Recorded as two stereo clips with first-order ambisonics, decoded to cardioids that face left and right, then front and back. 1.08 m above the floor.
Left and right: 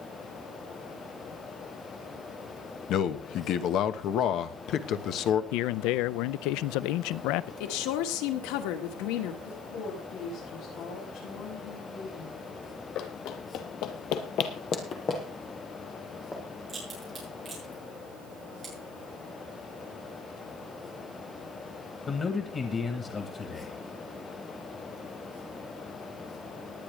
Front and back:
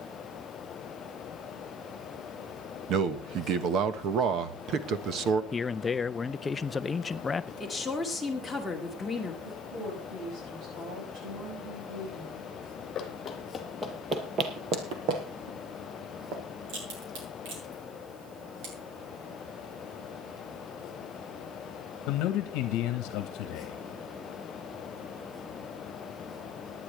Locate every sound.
2.9 s a man speaking: 135° left, 1.2 m
5.5 s a man speaking: 75° left, 0.5 m
7.6 s a woman speaking: 85° left, 2 m
9.4 s a woman speaking: 130° left, 7.5 m
12.9 s running footsteps: 60° left, 2.5 m; by 16.4 s 175° left, 4 m
16.7 s a crack: 170° right, 8 m
22.1 s a man speaking: 25° left, 1.3 m